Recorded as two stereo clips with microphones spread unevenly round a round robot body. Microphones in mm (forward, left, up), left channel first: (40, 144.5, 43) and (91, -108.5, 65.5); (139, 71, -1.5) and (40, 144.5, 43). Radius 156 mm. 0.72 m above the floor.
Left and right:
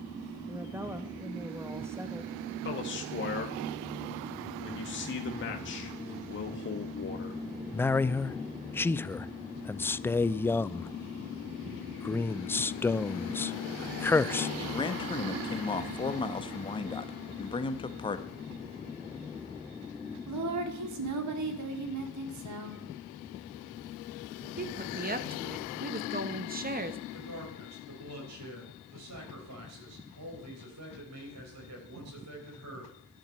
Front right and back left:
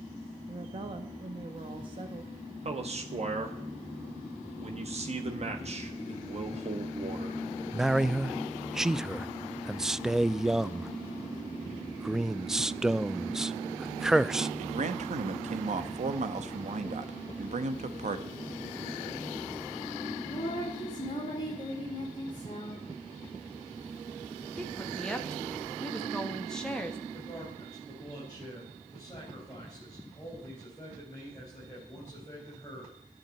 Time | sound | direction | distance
0.5 | a woman speaking | 160° right | 0.6 m
2.6 | a man speaking | 105° left | 1.2 m
7.7 | a man speaking | 30° left | 0.5 m
14.6 | a man speaking | 155° left | 0.9 m
20.3 | a woman speaking | 90° right | 1.9 m
24.6 | a woman speaking | 65° right | 1.1 m
27.1 | a man speaking | 115° right | 3.5 m